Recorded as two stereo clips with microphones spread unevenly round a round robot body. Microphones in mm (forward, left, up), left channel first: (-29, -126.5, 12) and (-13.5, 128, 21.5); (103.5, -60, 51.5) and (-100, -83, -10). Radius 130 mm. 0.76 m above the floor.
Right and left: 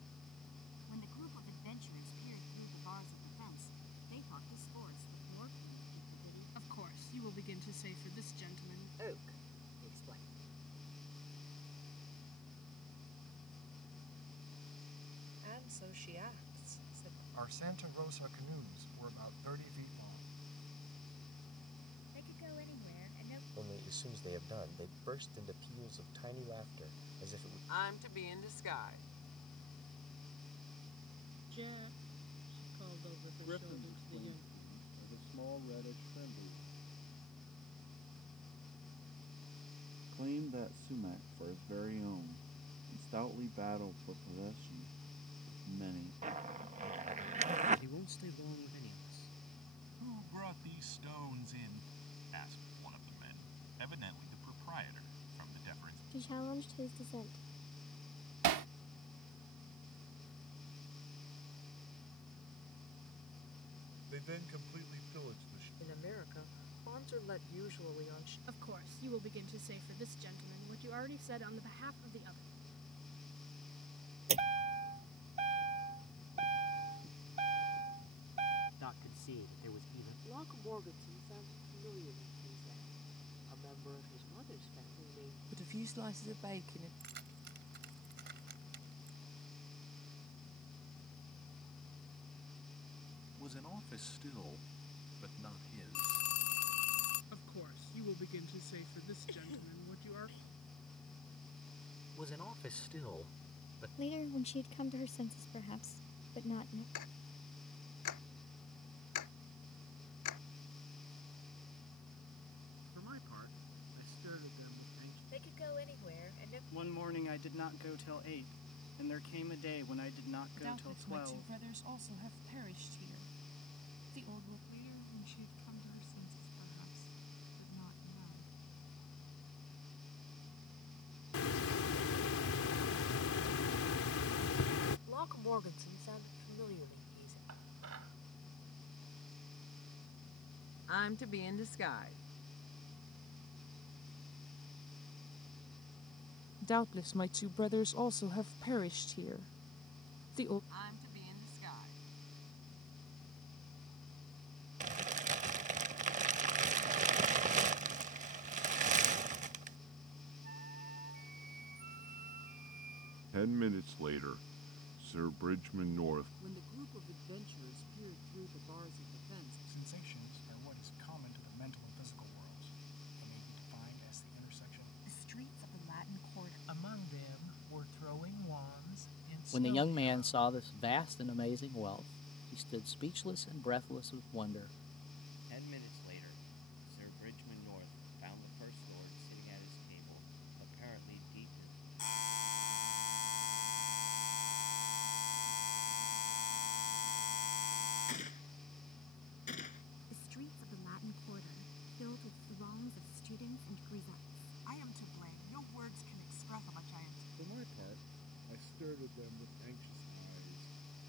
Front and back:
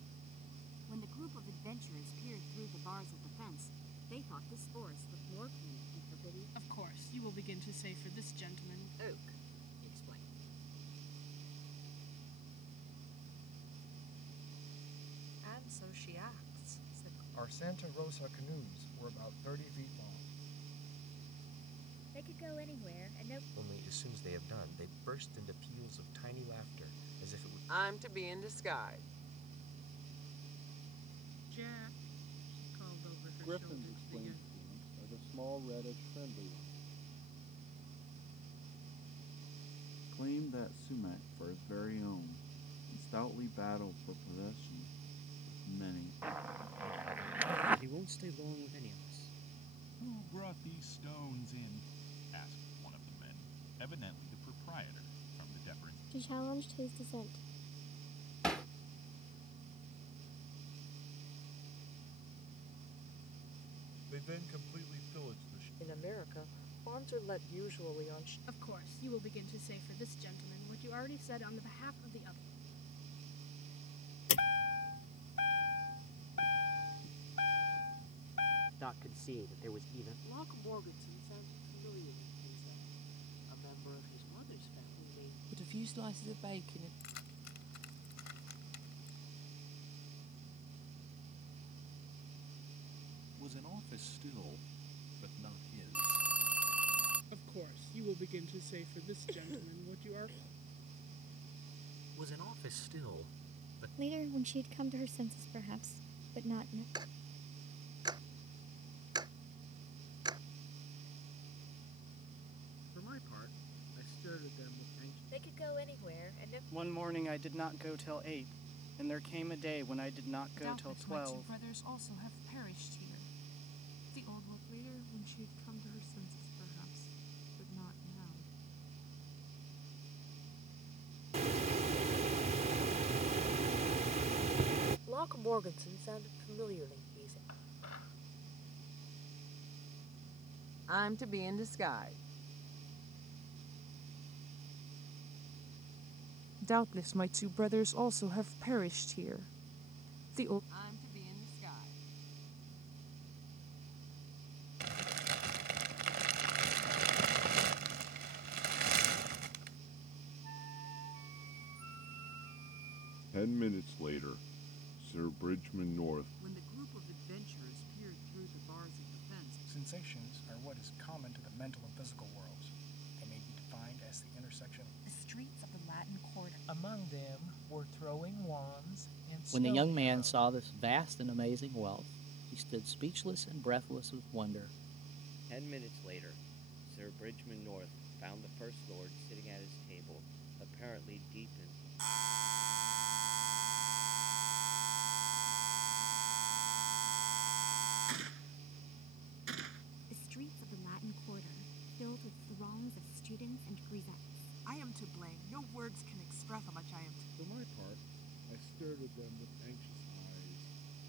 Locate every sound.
0.9 s a woman speaking: 105° right; by 6.5 s 70° right
6.5 s a woman speaking: 40° right
9.0 s a man speaking: 165° left
15.4 s a woman speaking: 145° left
17.3 s a man speaking: 60° left
22.1 s a woman speaking: 75° right
23.6 s a man speaking: 160° left
27.7 s a woman speaking: 90° right
31.5 s a woman speaking: 155° left
33.4 s a man speaking: 120° right
40.1 s a man speaking: 40° left
46.2 s a zipper: 135° left
47.7 s a man speaking: 130° right
50.0 s a man speaking: 75° left
56.1 s a woman speaking: 70° right
58.4 s hammering: 95° left
64.1 s a man speaking: 130° left
65.8 s a woman speaking: 50° right
68.5 s a woman speaking: 55° left
74.3 s a chime: 20° left
78.8 s a man speaking: 85° right
80.2 s a woman speaking: straight ahead
85.5 s a woman speaking: 160° left
87.0 s keys jangling: 35° left
93.4 s a man speaking: straight behind
96.0 s a phone ringing: 100° right
97.3 s a woman speaking: 120° right
99.3 s a cough: 95° right
102.1 s a man speaking: straight behind
104.0 s a woman speaking: 150° right
107.0 s ticking: 100° right
113.0 s a man speaking: 55° left
115.3 s a woman speaking: 35° right
116.7 s a man speaking: 95° right
120.6 s a woman speaking: 25° left
124.7 s a woman speaking: 70° right
131.3 s a hiss: 125° right
135.1 s a woman speaking: 95° right
137.5 s dishes clattering: 50° left
140.9 s a woman speaking: 120° right
146.6 s a woman speaking: 150° right
150.7 s a woman speaking: 115° left
154.8 s crumpling: 130° left
160.4 s a flute: 140° left
163.3 s a man speaking: 75° left
166.4 s a woman speaking: 160° left
169.7 s a man speaking: 75° right
175.1 s a woman speaking: 40° right
176.7 s a woman speaking: 60° right
179.5 s a man speaking: 155° right
185.5 s a man speaking: 90° right
192.0 s a buzzer: 155° right
198.1 s a gunshot: 155° right
200.1 s a woman speaking: 40° right
204.7 s a woman speaking: 90° right
207.4 s a man speaking: 135° left